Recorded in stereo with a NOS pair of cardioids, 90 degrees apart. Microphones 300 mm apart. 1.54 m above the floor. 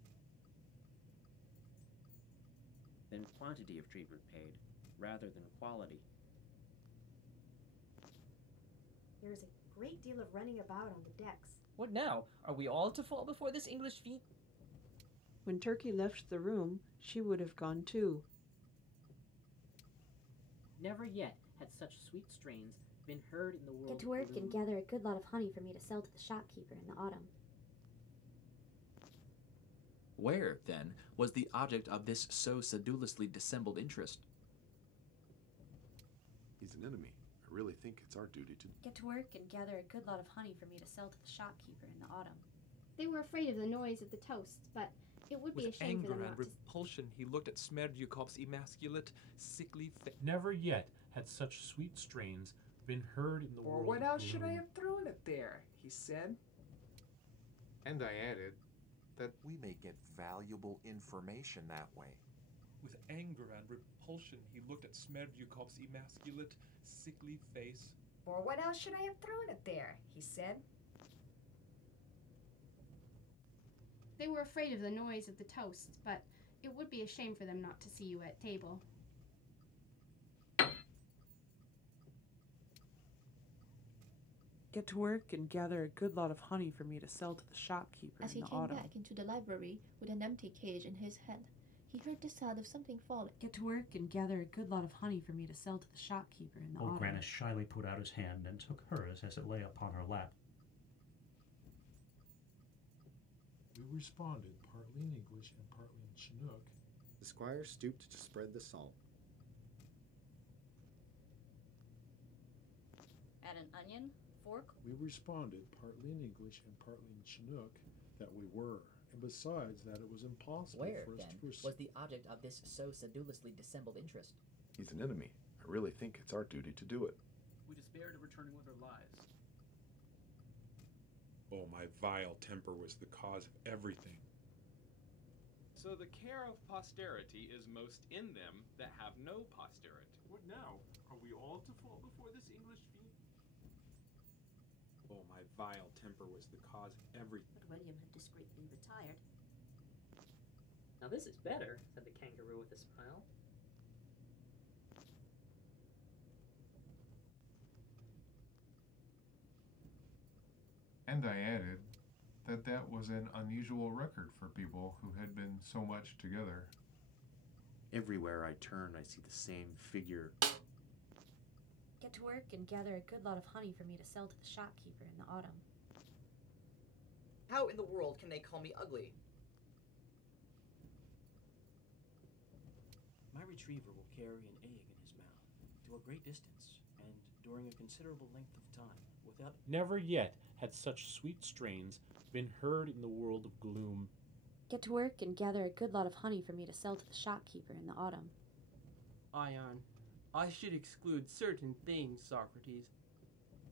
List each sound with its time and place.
3.1 s a man speaking: 40° left, 0.7 m
9.2 s a woman speaking: 65° left, 1.0 m
11.8 s a man speaking: 20° right, 0.7 m
15.5 s a woman speaking: 5° left, 0.6 m
20.8 s a man speaking: 45° left, 0.8 m
23.9 s a woman speaking: 10° left, 0.7 m
30.2 s a man speaking: 70° left, 0.7 m
36.6 s a man speaking: 65° right, 0.6 m
38.8 s a woman speaking: 55° left, 1.1 m
43.0 s a woman speaking: 20° left, 0.7 m
45.5 s a man speaking: 70° left, 0.5 m
50.2 s a man speaking: 60° right, 0.9 m
53.6 s a woman speaking: 50° left, 0.9 m
57.9 s a man speaking: 40° left, 1.0 m
59.4 s a man speaking: 10° right, 0.6 m
62.8 s a man speaking: 30° right, 0.7 m
68.3 s a woman speaking: 40° left, 1.2 m
74.2 s a woman speaking: 30° left, 1.3 m
80.6 s a piano: 50° left, 0.8 m
84.7 s a woman speaking: 10° left, 0.5 m
88.2 s a woman speaking: 25° right, 0.8 m
93.4 s a woman speaking: 30° left, 1.3 m
96.8 s a man speaking: 35° left, 1.3 m
103.7 s a man speaking: 30° left, 1.3 m
107.2 s a man speaking: 45° right, 0.6 m
113.4 s a woman speaking: 55° left, 1.0 m
114.8 s a man speaking: 30° left, 0.5 m
120.7 s a man speaking: 20° right, 0.7 m
124.8 s a man speaking: 5° left, 0.7 m
127.7 s a man speaking: 55° left, 1.1 m
131.5 s a man speaking: 30° right, 0.6 m
135.8 s a man speaking: 55° left, 0.9 m
140.3 s a man speaking: 20° left, 1.1 m
145.1 s a man speaking: 15° left, 0.6 m
147.6 s a woman speaking: 45° left, 1.2 m
151.0 s a man speaking: 30° left, 0.9 m
161.1 s a man speaking: 30° left, 1.3 m
167.9 s a man speaking: 50° left, 0.8 m
170.4 s a snare drum: 55° right, 0.8 m
172.0 s a woman speaking: 70° right, 0.9 m
177.5 s a man speaking: 35° left, 1.0 m
183.3 s a man speaking: 25° left, 1.0 m
189.7 s a man speaking: 25° right, 0.6 m
194.7 s a woman speaking: 15° right, 0.5 m
199.3 s a man speaking: 50° right, 0.8 m